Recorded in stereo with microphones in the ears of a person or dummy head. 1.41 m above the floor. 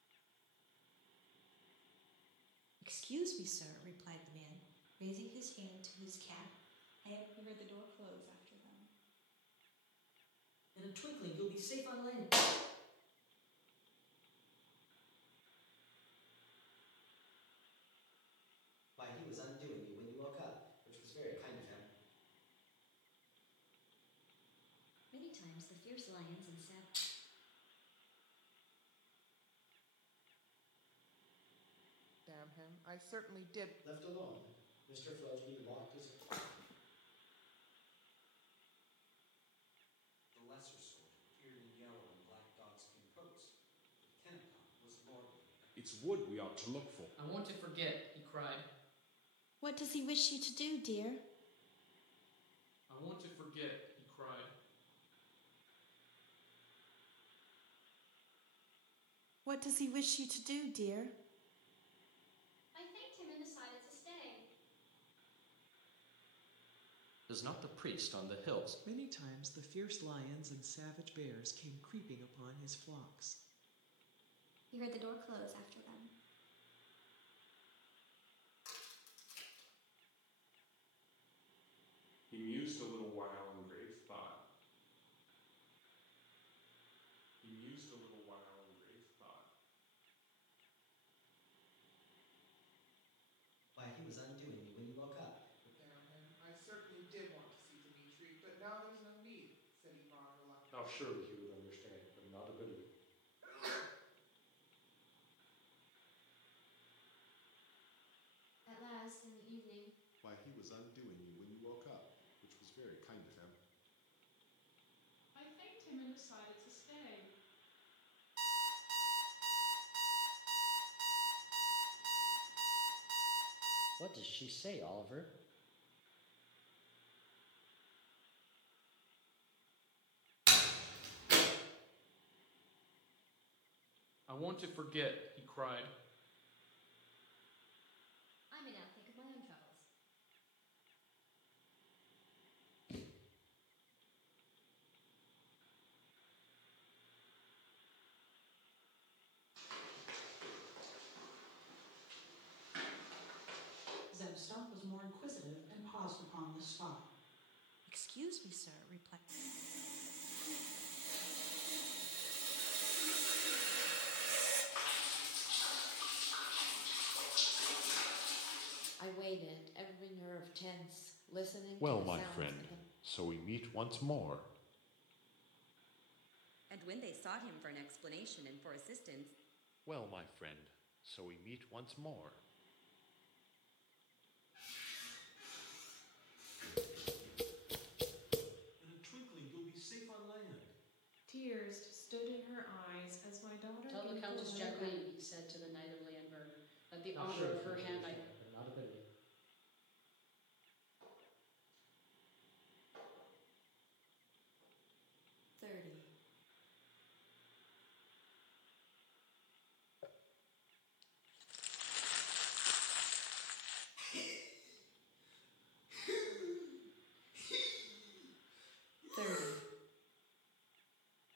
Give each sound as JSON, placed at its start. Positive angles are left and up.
{"t": 2.8, "sound": "a woman speaking", "side_deg": -20, "distance_m": 0.6}
{"t": 7.4, "sound": "a woman speaking", "side_deg": -35, "distance_m": 1.8}
{"t": 10.8, "sound": "a man speaking", "side_deg": 50, "distance_m": 3.0}
{"t": 12.3, "sound": "a clap", "side_deg": 0, "distance_m": 1.6}
{"t": 19.0, "sound": "a man speaking", "side_deg": 40, "distance_m": 5.0}
{"t": 25.1, "sound": "a woman speaking", "side_deg": 50, "distance_m": 1.5}
{"t": 26.9, "sound": "crushing", "side_deg": 25, "distance_m": 5.0}
{"t": 32.3, "sound": "a woman speaking", "side_deg": -20, "distance_m": 0.6}
{"t": 33.8, "sound": "a man speaking", "side_deg": 70, "distance_m": 4.5}
{"t": 36.2, "sound": "a splash", "side_deg": 20, "distance_m": 0.9}
{"t": 40.3, "sound": "a man speaking", "side_deg": 45, "distance_m": 4.5}
{"t": 45.8, "sound": "a man speaking", "side_deg": -5, "distance_m": 0.7}
{"t": 47.2, "sound": "a man speaking", "side_deg": -55, "distance_m": 1.7}
{"t": 49.6, "sound": "a woman speaking", "side_deg": 30, "distance_m": 0.7}
{"t": 52.9, "sound": "a man speaking", "side_deg": 80, "distance_m": 1.3}
{"t": 59.5, "sound": "a woman speaking", "side_deg": -40, "distance_m": 0.6}
{"t": 62.7, "sound": "a woman speaking", "side_deg": 30, "distance_m": 5.0}
{"t": 67.3, "sound": "a man speaking", "side_deg": -80, "distance_m": 1.0}
{"t": 68.8, "sound": "a woman speaking", "side_deg": -65, "distance_m": 0.6}
{"t": 74.7, "sound": "a woman speaking", "side_deg": -85, "distance_m": 1.0}
{"t": 78.7, "sound": "a crack", "side_deg": 80, "distance_m": 5.0}
{"t": 82.3, "sound": "a man speaking", "side_deg": 10, "distance_m": 2.0}
{"t": 87.4, "sound": "a man speaking", "side_deg": -25, "distance_m": 2.0}
{"t": 93.8, "sound": "a man speaking", "side_deg": 80, "distance_m": 3.5}
{"t": 95.8, "sound": "a woman speaking", "side_deg": -30, "distance_m": 4.0}
{"t": 100.7, "sound": "a man speaking", "side_deg": 5, "distance_m": 2.5}
{"t": 103.4, "sound": "a sneeze", "side_deg": -75, "distance_m": 5.0}
{"t": 108.7, "sound": "a woman speaking", "side_deg": 50, "distance_m": 5.5}
{"t": 110.2, "sound": "a man speaking", "side_deg": 85, "distance_m": 1.0}
{"t": 115.3, "sound": "a woman speaking", "side_deg": 80, "distance_m": 1.7}
{"t": 118.4, "sound": "an alarm clock", "side_deg": -80, "distance_m": 4.5}
{"t": 124.0, "sound": "a man speaking", "side_deg": 5, "distance_m": 0.7}
{"t": 130.5, "sound": "a door slam", "side_deg": -55, "distance_m": 2.5}
{"t": 134.3, "sound": "a man speaking", "side_deg": -5, "distance_m": 1.0}
{"t": 138.5, "sound": "a woman speaking", "side_deg": -20, "distance_m": 1.3}
{"t": 142.9, "sound": "a thud", "side_deg": 20, "distance_m": 0.8}
{"t": 149.6, "sound": "running footsteps", "side_deg": -60, "distance_m": 2.5}
{"t": 154.1, "sound": "a woman speaking", "side_deg": -35, "distance_m": 5.0}
{"t": 157.9, "sound": "a woman speaking", "side_deg": -50, "distance_m": 0.6}
{"t": 159.3, "sound": "sawing", "side_deg": -60, "distance_m": 2.5}
{"t": 164.7, "sound": "dripping", "side_deg": 65, "distance_m": 1.6}
{"t": 169.0, "sound": "a woman speaking", "side_deg": 20, "distance_m": 1.1}
{"t": 171.8, "sound": "a man speaking", "side_deg": 25, "distance_m": 0.5}
{"t": 176.7, "sound": "a woman speaking", "side_deg": -55, "distance_m": 0.6}
{"t": 179.9, "sound": "a man speaking", "side_deg": 0, "distance_m": 0.5}
{"t": 184.5, "sound": "a cupboard door", "side_deg": 50, "distance_m": 4.5}
{"t": 186.8, "sound": "tapping", "side_deg": 0, "distance_m": 0.5}
{"t": 188.8, "sound": "a man speaking", "side_deg": 0, "distance_m": 3.5}
{"t": 191.3, "sound": "a woman speaking", "side_deg": 45, "distance_m": 1.7}
{"t": 193.9, "sound": "a woman speaking", "side_deg": 5, "distance_m": 2.0}
{"t": 197.1, "sound": "a man speaking", "side_deg": -75, "distance_m": 1.0}
{"t": 201.0, "sound": "a clink", "side_deg": -65, "distance_m": 4.0}
{"t": 205.6, "sound": "a woman speaking", "side_deg": -55, "distance_m": 1.1}
{"t": 210.0, "sound": "crumpling", "side_deg": 55, "distance_m": 0.5}
{"t": 214.0, "sound": "a gasp", "side_deg": 35, "distance_m": 4.0}
{"t": 219.1, "sound": "a woman speaking", "side_deg": -45, "distance_m": 1.0}